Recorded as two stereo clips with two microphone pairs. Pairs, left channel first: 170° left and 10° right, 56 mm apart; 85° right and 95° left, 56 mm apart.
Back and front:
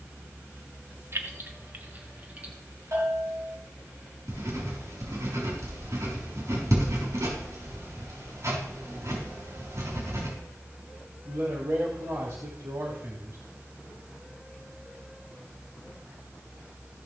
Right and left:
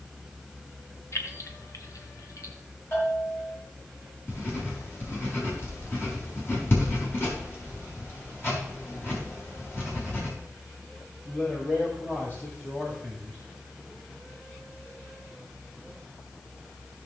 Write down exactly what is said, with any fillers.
Let a rare fry slip through our fingers.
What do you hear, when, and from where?
1.1 s keys jangling: 50° right, 1.2 m; by 2.5 s 75° right, 1.8 m
2.9 s a bell: 40° right, 5.5 m
4.3 s writing: 35° right, 4.5 m
11.3 s a man speaking: 25° right, 2 m